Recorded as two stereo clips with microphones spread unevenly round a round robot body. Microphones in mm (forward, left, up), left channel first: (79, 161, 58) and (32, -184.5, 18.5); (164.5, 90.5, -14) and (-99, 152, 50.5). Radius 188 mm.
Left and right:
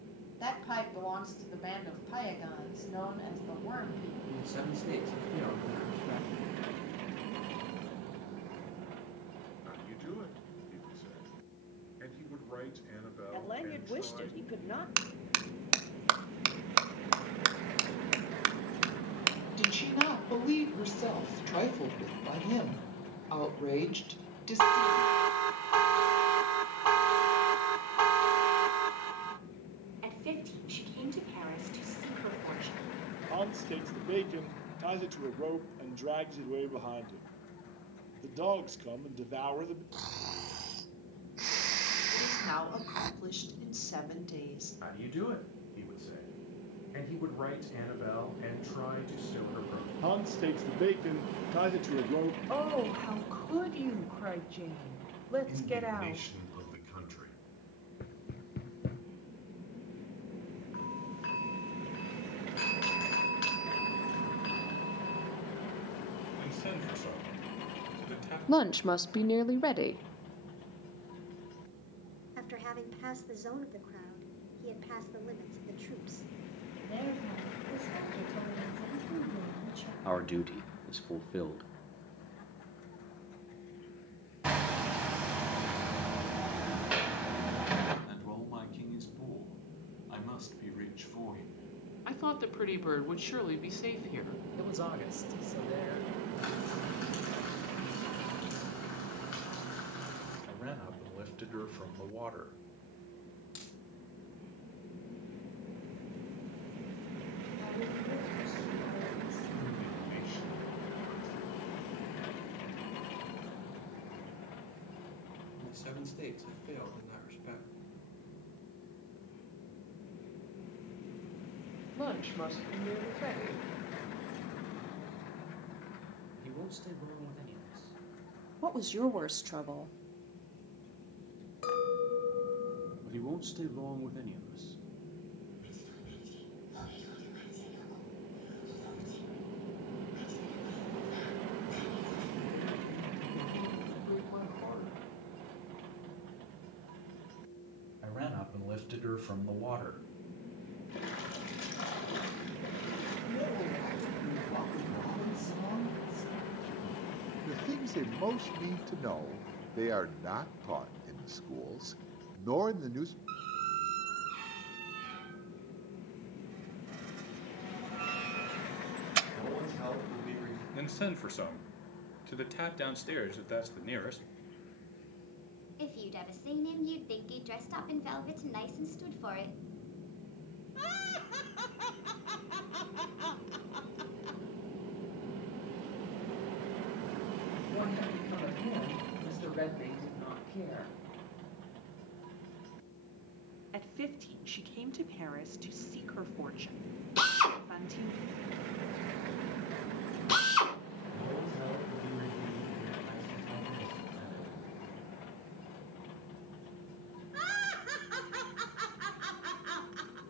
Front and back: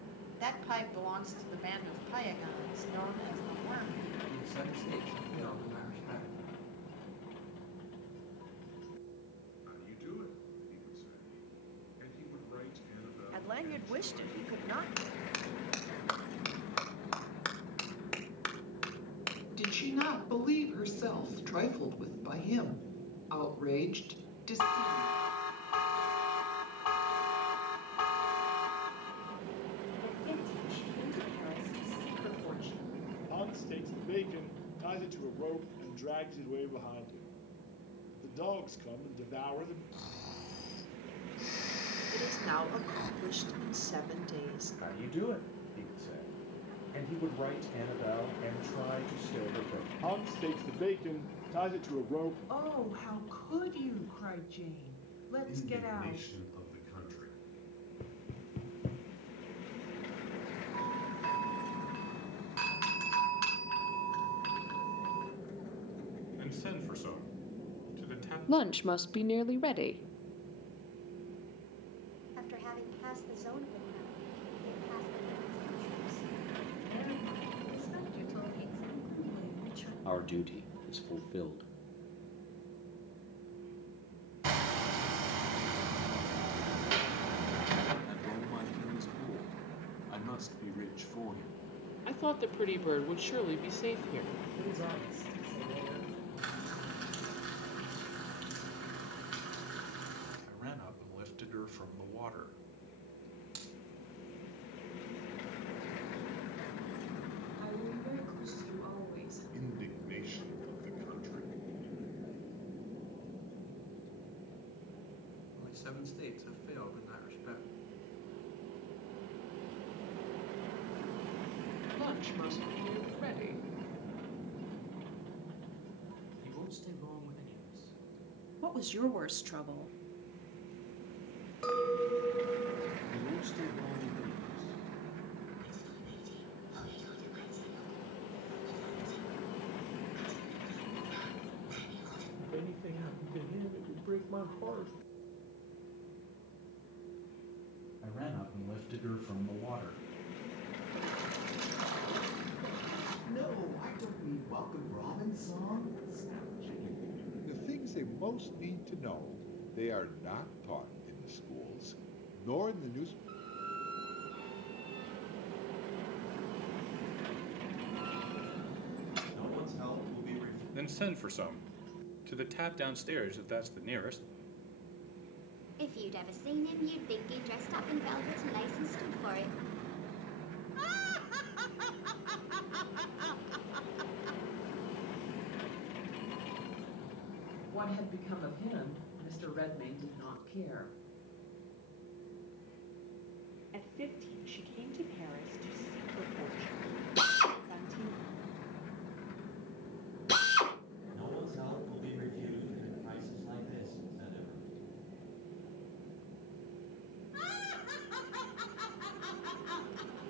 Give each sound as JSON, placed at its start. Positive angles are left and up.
{"t": 0.4, "sound": "a woman speaking", "azimuth_deg": 165, "distance_m": 3.0}
{"t": 4.3, "sound": "a man speaking", "azimuth_deg": -40, "distance_m": 5.0}
{"t": 9.7, "sound": "a man speaking", "azimuth_deg": -5, "distance_m": 7.5}
{"t": 13.3, "sound": "a woman speaking", "azimuth_deg": 155, "distance_m": 0.9}
{"t": 15.0, "sound": "a clap", "azimuth_deg": -90, "distance_m": 1.5}
{"t": 19.6, "sound": "a woman speaking", "azimuth_deg": 10, "distance_m": 6.0}
{"t": 24.6, "sound": "a buzzer", "azimuth_deg": -55, "distance_m": 1.2}
{"t": 30.0, "sound": "a woman speaking", "azimuth_deg": -70, "distance_m": 6.0}
{"t": 33.3, "sound": "a man speaking", "azimuth_deg": -40, "distance_m": 1.7}
{"t": 39.9, "sound": "snoring", "azimuth_deg": -55, "distance_m": 0.8}
{"t": 42.1, "sound": "a woman speaking", "azimuth_deg": 125, "distance_m": 2.5}
{"t": 44.8, "sound": "a man speaking", "azimuth_deg": 50, "distance_m": 2.5}
{"t": 50.0, "sound": "a man speaking", "azimuth_deg": -85, "distance_m": 1.0}
{"t": 52.5, "sound": "a woman speaking", "azimuth_deg": -15, "distance_m": 2.5}
{"t": 55.5, "sound": "a man speaking", "azimuth_deg": -60, "distance_m": 6.5}
{"t": 58.0, "sound": "knocking", "azimuth_deg": 20, "distance_m": 0.6}
{"t": 60.7, "sound": "a doorbell", "azimuth_deg": 145, "distance_m": 9.0}
{"t": 66.4, "sound": "a man speaking", "azimuth_deg": 15, "distance_m": 4.5}
{"t": 68.5, "sound": "a woman speaking", "azimuth_deg": 0, "distance_m": 0.8}
{"t": 72.4, "sound": "a woman speaking", "azimuth_deg": -145, "distance_m": 1.5}
{"t": 76.8, "sound": "a woman speaking", "azimuth_deg": 10, "distance_m": 7.5}
{"t": 80.0, "sound": "a man speaking", "azimuth_deg": -10, "distance_m": 1.3}
{"t": 84.4, "sound": "hammering", "azimuth_deg": 175, "distance_m": 2.5}
{"t": 88.0, "sound": "a man speaking", "azimuth_deg": 65, "distance_m": 4.0}
{"t": 92.1, "sound": "a woman speaking", "azimuth_deg": 45, "distance_m": 1.7}
{"t": 94.6, "sound": "a man speaking", "azimuth_deg": -120, "distance_m": 2.5}
{"t": 96.4, "sound": "frying", "azimuth_deg": 135, "distance_m": 9.0}
{"t": 100.5, "sound": "a man speaking", "azimuth_deg": 180, "distance_m": 2.0}
{"t": 103.5, "sound": "a dropped coin", "azimuth_deg": 145, "distance_m": 3.5}
{"t": 107.6, "sound": "a woman speaking", "azimuth_deg": 150, "distance_m": 8.0}
{"t": 109.5, "sound": "a man speaking", "azimuth_deg": 120, "distance_m": 4.5}
{"t": 115.6, "sound": "a man speaking", "azimuth_deg": 15, "distance_m": 6.0}
{"t": 122.0, "sound": "a woman speaking", "azimuth_deg": 170, "distance_m": 3.0}
{"t": 126.4, "sound": "a man speaking", "azimuth_deg": -160, "distance_m": 2.0}
{"t": 128.6, "sound": "a woman speaking", "azimuth_deg": -160, "distance_m": 1.0}
{"t": 131.6, "sound": "a clink", "azimuth_deg": 70, "distance_m": 2.5}
{"t": 133.1, "sound": "a man speaking", "azimuth_deg": -135, "distance_m": 1.2}
{"t": 135.6, "sound": "whispering", "azimuth_deg": 155, "distance_m": 8.0}
{"t": 142.4, "sound": "a man speaking", "azimuth_deg": 120, "distance_m": 2.5}
{"t": 148.0, "sound": "a man speaking", "azimuth_deg": -100, "distance_m": 3.5}
{"t": 150.9, "sound": "a splash", "azimuth_deg": 145, "distance_m": 3.5}
{"t": 153.2, "sound": "a man speaking", "azimuth_deg": 15, "distance_m": 4.0}
{"t": 157.5, "sound": "a man speaking", "azimuth_deg": -30, "distance_m": 0.8}
{"t": 163.3, "sound": "a squeak", "azimuth_deg": -115, "distance_m": 1.1}
{"t": 169.3, "sound": "a man speaking", "azimuth_deg": 170, "distance_m": 10.0}
{"t": 170.7, "sound": "a man speaking", "azimuth_deg": 125, "distance_m": 1.3}
{"t": 175.8, "sound": "a woman speaking", "azimuth_deg": 130, "distance_m": 1.7}
{"t": 180.8, "sound": "laughter", "azimuth_deg": 150, "distance_m": 1.2}
{"t": 187.7, "sound": "a woman speaking", "azimuth_deg": 20, "distance_m": 4.0}
{"t": 193.7, "sound": "a woman speaking", "azimuth_deg": -120, "distance_m": 1.5}
{"t": 197.2, "sound": "a drill", "azimuth_deg": 35, "distance_m": 6.0}
{"t": 201.1, "sound": "a man speaking", "azimuth_deg": -165, "distance_m": 10.0}
{"t": 207.3, "sound": "laughter", "azimuth_deg": -40, "distance_m": 7.5}